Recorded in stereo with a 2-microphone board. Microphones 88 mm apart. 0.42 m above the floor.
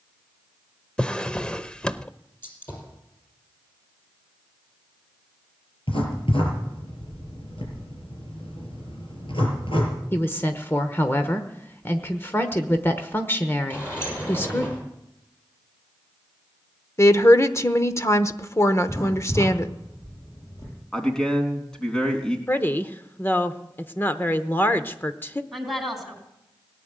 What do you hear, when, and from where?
1.0 s a drawer: 10° left (ahead or behind), 0.5 m
2.4 s a gunshot: 25° left (ahead or behind), 5 m
5.9 s writing: 85° left, 5.5 m
10.1 s a woman speaking: 25° left (ahead or behind), 1.1 m
13.7 s a sliding door: 25° left (ahead or behind), 5 m
17.0 s a woman speaking: 35° left (ahead or behind), 0.8 m
18.9 s writing: 40° left (ahead or behind), 7.5 m
20.9 s a man speaking: 10° left (ahead or behind), 3.5 m
22.5 s a woman speaking: 25° left (ahead or behind), 0.9 m
25.5 s a woman speaking: centre (ahead or behind), 3.5 m